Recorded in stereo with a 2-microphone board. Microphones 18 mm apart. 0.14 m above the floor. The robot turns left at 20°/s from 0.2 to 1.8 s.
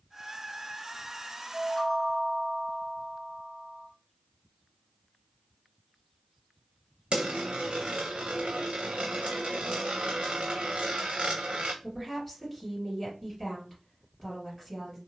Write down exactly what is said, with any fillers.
But perhaps the key may yet be found, thought Alexei Alexandrovitch.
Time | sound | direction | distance
1.5 | a chime | 15° left (ahead or behind) | 1.8 m
7.1 | a dropped coin | 80° right | 0.7 m
11.8 | a woman speaking | centre (ahead or behind) | 2.5 m